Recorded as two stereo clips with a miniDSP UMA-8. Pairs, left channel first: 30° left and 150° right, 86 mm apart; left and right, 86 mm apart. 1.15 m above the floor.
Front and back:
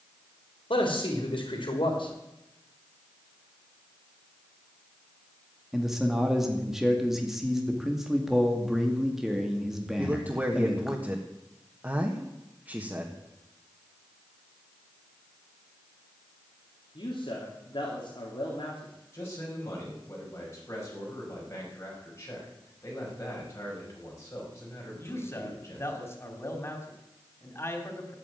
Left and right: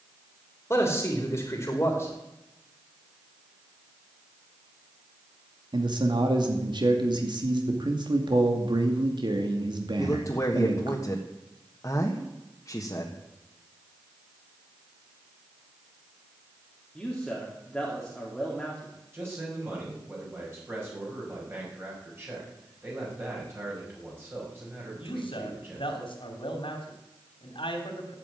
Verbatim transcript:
Let us see who this creature was. In the sonatas and concertos, he sees the princely Pole bravely carrying his banner. He looked to where he had pointed. "I?" she said. You, sir, doubtless are well mounted. Just send the money, whether by express order or by bank draft or check. They left that entirely to oneself. It's a matter between you, sir, two gentlemen. Doubtless are well mounted, and I but the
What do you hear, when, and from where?
0.7 s a man speaking: 30° left, 3 m
5.7 s a man speaking: 65° right, 2.5 m
10.0 s a man speaking: 140° left, 1.5 m
16.9 s a man speaking: 5° left, 2.5 m
19.1 s a man speaking: 25° right, 5.5 m
25.0 s a man speaking: 90° left, 3 m